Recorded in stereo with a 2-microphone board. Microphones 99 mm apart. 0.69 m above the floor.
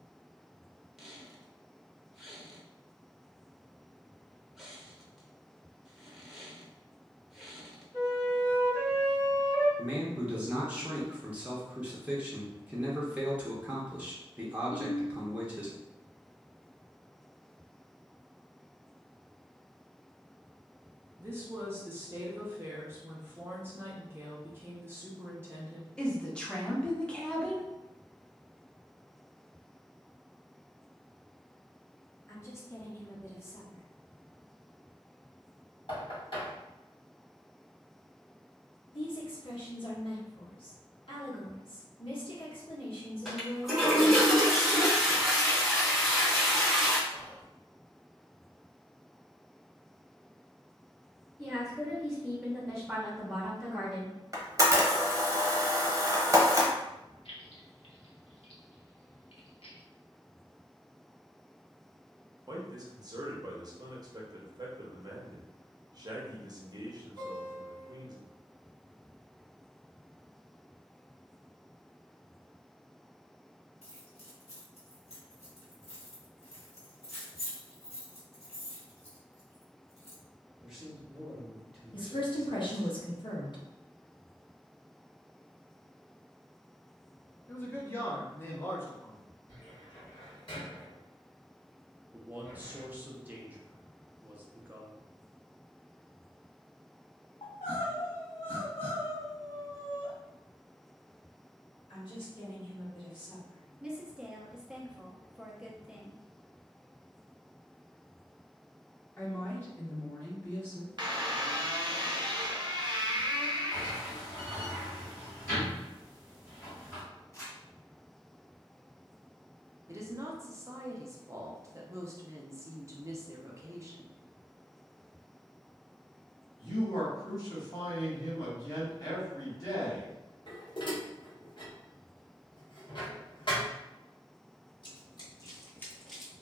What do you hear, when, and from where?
1.0 s a squeak: 5° right (ahead or behind), 0.6 m
7.9 s a flute: 35° right (ahead or behind), 1.4 m
9.8 s a man speaking: 15° right (ahead or behind), 0.6 m
14.7 s a ringtone: 40° left (ahead or behind), 0.7 m
21.2 s a woman speaking: 25° right (ahead or behind), 0.6 m
26.0 s a woman speaking: 10° left (ahead or behind), 0.6 m
32.3 s a woman speaking: 25° left (ahead or behind), 0.7 m
35.9 s knocking: 60° left (ahead or behind), 1.5 m
38.9 s a woman speaking: 60° left (ahead or behind), 1.1 m
43.2 s a toilet flushing: centre (ahead or behind), 0.8 m
47.1 s whispering: 30° left (ahead or behind), 1.0 m
51.4 s a woman speaking: centre (ahead or behind), 0.8 m
54.3 s a camera shutter: 35° right (ahead or behind), 0.6 m
57.2 s keys jangling: 70° left (ahead or behind), 0.6 m
62.5 s a man speaking: 40° right (ahead or behind), 0.7 m
67.2 s a guitar: 40° left (ahead or behind), 1.6 m
73.8 s keys jangling: 80° left, 1.3 m
80.6 s a man speaking: 5° right (ahead or behind), 1.1 m
81.9 s a woman speaking: 55° left (ahead or behind), 0.8 m
87.5 s a man speaking: 20° left (ahead or behind), 0.7 m
89.5 s a cupboard door: 55° left (ahead or behind), 1.5 m
92.1 s a man speaking: 20° right (ahead or behind), 0.5 m
97.4 s crying: 80° left, 1.5 m
101.9 s a woman speaking: 55° left (ahead or behind), 1.4 m
103.8 s a woman speaking: 10° right (ahead or behind), 0.6 m
109.2 s a woman speaking: 20° left (ahead or behind), 1.1 m
111.0 s a squeak: 50° right (ahead or behind), 0.6 m
113.7 s a sliding door: 20° left (ahead or behind), 1.4 m
117.3 s crumpling: 30° left (ahead or behind), 0.9 m
119.9 s a woman speaking: 30° right (ahead or behind), 0.5 m
126.6 s a man speaking: 40° left (ahead or behind), 1.3 m
130.5 s dishes clattering: 55° left (ahead or behind), 0.8 m
134.8 s running footsteps: 50° left (ahead or behind), 1.3 m; by 136.3 s 10° right (ahead or behind), 0.7 m